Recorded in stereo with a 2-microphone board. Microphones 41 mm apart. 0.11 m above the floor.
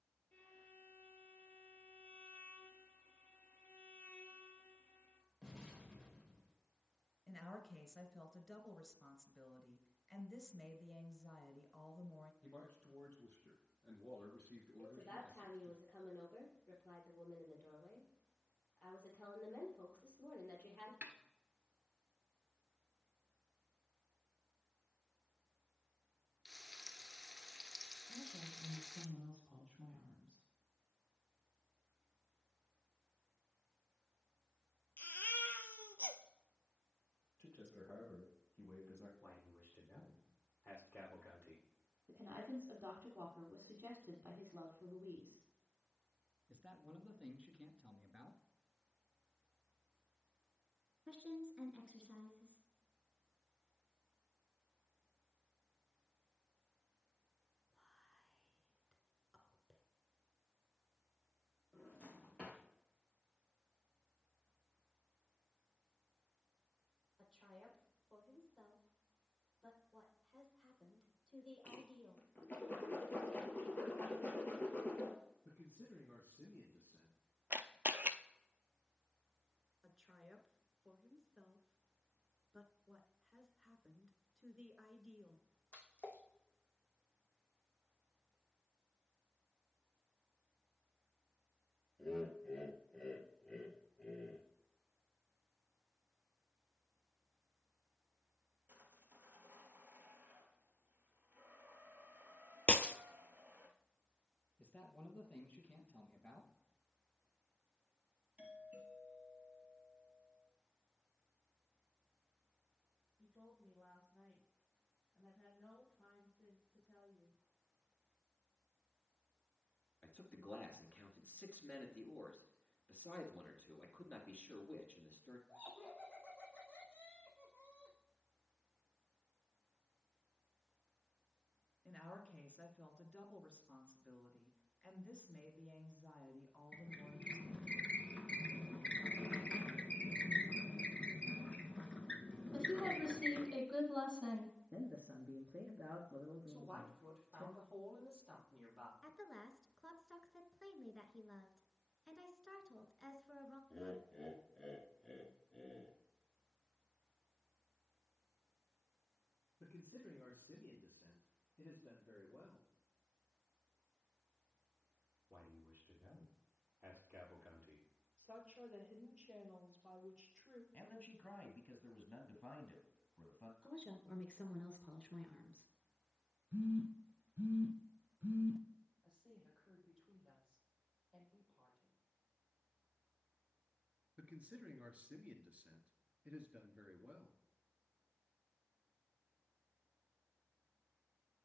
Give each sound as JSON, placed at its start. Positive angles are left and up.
{"t": 0.3, "sound": "a violin", "side_deg": 40, "distance_m": 0.6}
{"t": 5.4, "sound": "an explosion", "side_deg": 5, "distance_m": 5.5}
{"t": 7.3, "sound": "a woman speaking", "side_deg": 15, "distance_m": 1.6}
{"t": 12.4, "sound": "a man speaking", "side_deg": 45, "distance_m": 4.5}
{"t": 14.8, "sound": "a woman speaking", "side_deg": 50, "distance_m": 2.5}
{"t": 21.0, "sound": "a snare drum", "side_deg": -40, "distance_m": 1.2}
{"t": 26.4, "sound": "frying", "side_deg": -15, "distance_m": 0.7}
{"t": 28.1, "sound": "a woman speaking", "side_deg": 20, "distance_m": 3.0}
{"t": 35.0, "sound": "a baby crying", "side_deg": 60, "distance_m": 0.8}
{"t": 37.4, "sound": "a man speaking", "side_deg": 50, "distance_m": 3.5}
{"t": 39.2, "sound": "a man speaking", "side_deg": 45, "distance_m": 3.5}
{"t": 42.1, "sound": "a woman speaking", "side_deg": -60, "distance_m": 2.0}
{"t": 46.5, "sound": "a man speaking", "side_deg": -25, "distance_m": 1.2}
{"t": 51.1, "sound": "a woman speaking", "side_deg": -25, "distance_m": 1.8}
{"t": 57.7, "sound": "whispering", "side_deg": 0, "distance_m": 1.4}
{"t": 61.7, "sound": "a drawer", "side_deg": 20, "distance_m": 2.5}
{"t": 67.2, "sound": "a woman speaking", "side_deg": 0, "distance_m": 4.5}
{"t": 71.7, "sound": "a whoosh", "side_deg": 40, "distance_m": 2.5}
{"t": 75.5, "sound": "a man speaking", "side_deg": 35, "distance_m": 2.5}
{"t": 77.5, "sound": "a camera shutter", "side_deg": -55, "distance_m": 0.6}
{"t": 79.8, "sound": "a woman speaking", "side_deg": -20, "distance_m": 1.2}
{"t": 85.7, "sound": "a splash", "side_deg": 45, "distance_m": 3.0}
{"t": 92.0, "sound": "laughter", "side_deg": 20, "distance_m": 1.6}
{"t": 98.7, "sound": "sawing", "side_deg": -50, "distance_m": 2.0}
{"t": 102.7, "sound": "breaking glass", "side_deg": 30, "distance_m": 0.6}
{"t": 104.6, "sound": "a man speaking", "side_deg": 40, "distance_m": 2.0}
{"t": 108.4, "sound": "a doorbell", "side_deg": -30, "distance_m": 3.0}
{"t": 113.2, "sound": "a woman speaking", "side_deg": 25, "distance_m": 4.5}
{"t": 120.0, "sound": "a man speaking", "side_deg": 40, "distance_m": 2.0}
{"t": 125.5, "sound": "laughter", "side_deg": 35, "distance_m": 5.5}
{"t": 131.8, "sound": "a woman speaking", "side_deg": 30, "distance_m": 1.7}
{"t": 136.7, "sound": "a squeak", "side_deg": 30, "distance_m": 0.7}
{"t": 142.5, "sound": "a woman speaking", "side_deg": -10, "distance_m": 4.0}
{"t": 144.7, "sound": "a man speaking", "side_deg": -35, "distance_m": 1.3}
{"t": 146.5, "sound": "a man speaking", "side_deg": 5, "distance_m": 4.0}
{"t": 149.0, "sound": "a woman speaking", "side_deg": 5, "distance_m": 1.1}
{"t": 153.7, "sound": "laughter", "side_deg": 20, "distance_m": 1.1}
{"t": 159.6, "sound": "a man speaking", "side_deg": 50, "distance_m": 2.5}
{"t": 165.3, "sound": "a man speaking", "side_deg": -30, "distance_m": 2.5}
{"t": 168.2, "sound": "a woman speaking", "side_deg": -20, "distance_m": 3.0}
{"t": 170.7, "sound": "a man speaking", "side_deg": 40, "distance_m": 2.5}
{"t": 173.6, "sound": "a woman speaking", "side_deg": 30, "distance_m": 1.5}
{"t": 176.5, "sound": "a phone buzzing", "side_deg": -35, "distance_m": 1.8}
{"t": 179.0, "sound": "a woman speaking", "side_deg": 0, "distance_m": 4.5}
{"t": 184.2, "sound": "a man speaking", "side_deg": -35, "distance_m": 1.3}